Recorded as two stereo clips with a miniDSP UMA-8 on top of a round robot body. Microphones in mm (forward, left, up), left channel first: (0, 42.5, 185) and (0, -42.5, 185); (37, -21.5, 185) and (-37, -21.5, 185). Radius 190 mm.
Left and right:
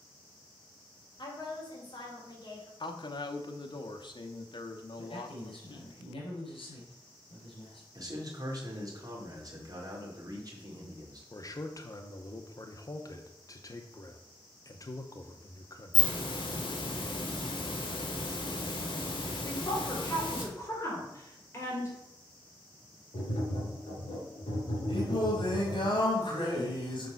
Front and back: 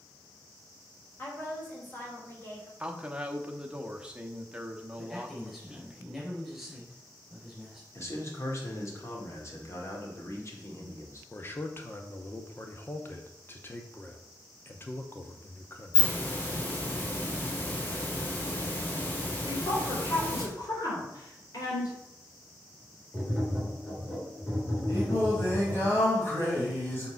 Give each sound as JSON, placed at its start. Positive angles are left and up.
{"t": 1.2, "sound": "a woman speaking", "azimuth_deg": 60, "distance_m": 3.0}
{"t": 2.8, "sound": "a man speaking", "azimuth_deg": 105, "distance_m": 1.1}
{"t": 5.0, "sound": "a man speaking", "azimuth_deg": 90, "distance_m": 4.0}
{"t": 8.0, "sound": "a man speaking", "azimuth_deg": -50, "distance_m": 2.0}
{"t": 11.3, "sound": "a man speaking", "azimuth_deg": 50, "distance_m": 1.0}
{"t": 15.9, "sound": "a hiss", "azimuth_deg": 65, "distance_m": 1.6}
{"t": 19.4, "sound": "a woman speaking", "azimuth_deg": 30, "distance_m": 3.5}
{"t": 23.1, "sound": "tapping", "azimuth_deg": 80, "distance_m": 3.0}
{"t": 24.9, "sound": "singing", "azimuth_deg": 60, "distance_m": 2.5}